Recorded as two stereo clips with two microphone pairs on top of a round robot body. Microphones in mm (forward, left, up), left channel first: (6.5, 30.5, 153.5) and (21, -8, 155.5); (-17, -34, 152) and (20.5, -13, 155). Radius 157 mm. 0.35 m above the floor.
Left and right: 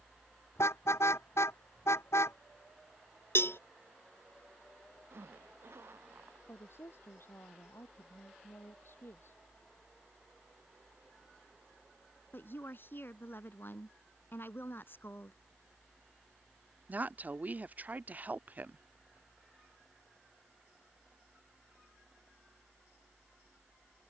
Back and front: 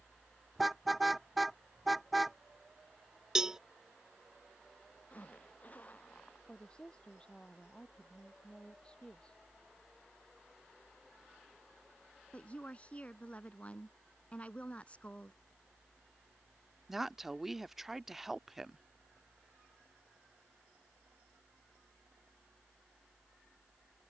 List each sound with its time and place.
0.6 s a car horn: 120° left
3.4 s a cowbell: 105° left
5.1 s a zipper: 95° right
6.5 s a woman speaking: 140° left
12.3 s a woman speaking: 150° left
16.9 s a woman speaking: 55° right